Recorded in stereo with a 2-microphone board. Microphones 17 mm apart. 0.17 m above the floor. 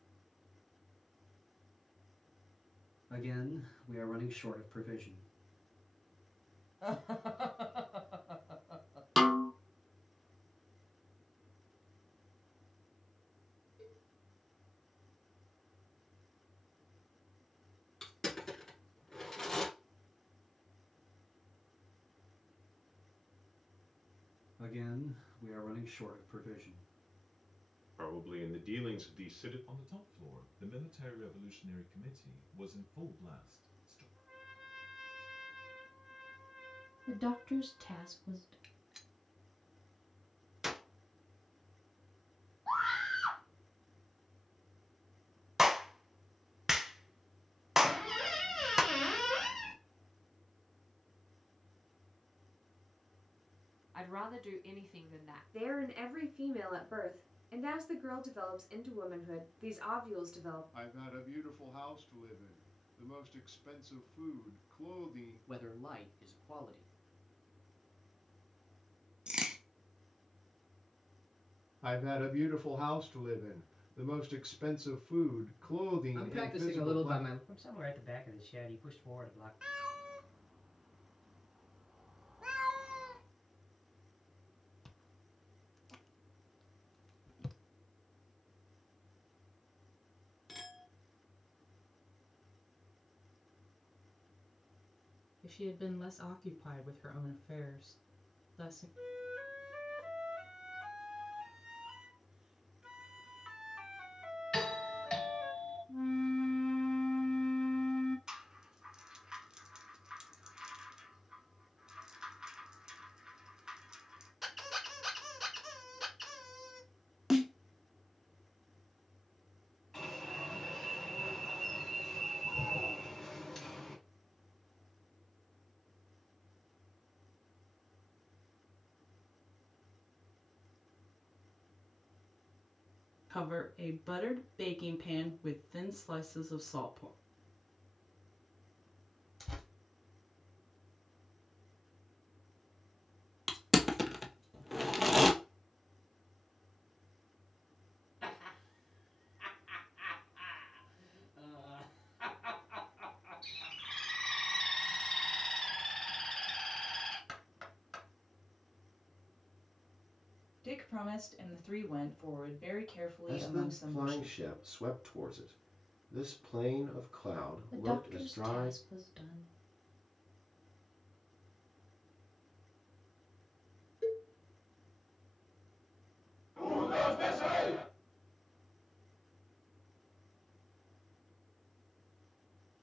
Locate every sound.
3.1 s a man speaking: 45° left (ahead or behind), 2.5 m
6.8 s laughter: 20° right (ahead or behind), 1.0 m
9.2 s a snare drum: 5° left (ahead or behind), 1.2 m
13.8 s a cowbell: 55° right (ahead or behind), 2.5 m
18.0 s crushing: 30° left (ahead or behind), 2.5 m
24.6 s a man speaking: 5° left (ahead or behind), 1.3 m
28.0 s a man speaking: 45° right (ahead or behind), 2 m
29.7 s a man speaking: 60° right (ahead or behind), 2.5 m
34.1 s a trumpet: 35° right (ahead or behind), 1.8 m
37.1 s a woman speaking: 10° left (ahead or behind), 1.3 m
38.6 s a gunshot: 20° right (ahead or behind), 0.7 m
42.7 s a scream: 20° left (ahead or behind), 1.1 m
45.6 s a clap: 20° right (ahead or behind), 0.8 m
47.8 s a squeak: 30° left (ahead or behind), 1.8 m
53.9 s a woman speaking: 25° right (ahead or behind), 1.2 m
55.5 s a woman speaking: 50° right (ahead or behind), 1.5 m
60.7 s a man speaking: 15° left (ahead or behind), 1.2 m
65.5 s a man speaking: 30° left (ahead or behind), 1.2 m
69.3 s a crack: 65° right (ahead or behind), 0.8 m
71.8 s a man speaking: 50° right (ahead or behind), 1.7 m
76.2 s a man speaking: 35° left (ahead or behind), 3 m
77.5 s a man speaking: 55° left (ahead or behind), 2 m
79.6 s a cat meowing: 55° right (ahead or behind), 0.8 m
84.8 s chewing: 15° left (ahead or behind), 0.6 m
90.5 s a clink: 5° right (ahead or behind), 1.6 m
95.4 s a woman speaking: 15° left (ahead or behind), 2.5 m
99.0 s a flute: 50° right (ahead or behind), 0.7 m
104.5 s a doorbell: 50° left (ahead or behind), 3.5 m
105.9 s a flute: 40° left (ahead or behind), 0.6 m
108.3 s a rattle: 40° right (ahead or behind), 0.9 m
114.4 s a squeak: 10° right (ahead or behind), 1.1 m
117.3 s a snare drum: 20° right (ahead or behind), 1.0 m
119.9 s an alarm: 20° left (ahead or behind), 2.5 m
133.3 s a woman speaking: 15° left (ahead or behind), 1.9 m
139.4 s tearing paper: centre (ahead or behind), 1.6 m
143.5 s crushing: centre (ahead or behind), 0.7 m
148.2 s laughter: 25° left (ahead or behind), 2 m
153.4 s a bird: 45° left (ahead or behind), 1.4 m
157.3 s knocking: 5° left (ahead or behind), 1.8 m
160.6 s a woman speaking: 45° left (ahead or behind), 3 m
163.3 s a man speaking: 40° right (ahead or behind), 1.5 m
167.7 s a woman speaking: 20° right (ahead or behind), 2.5 m
174.0 s a cowbell: 55° left (ahead or behind), 2.5 m
176.6 s a shout: 30° left (ahead or behind), 1.7 m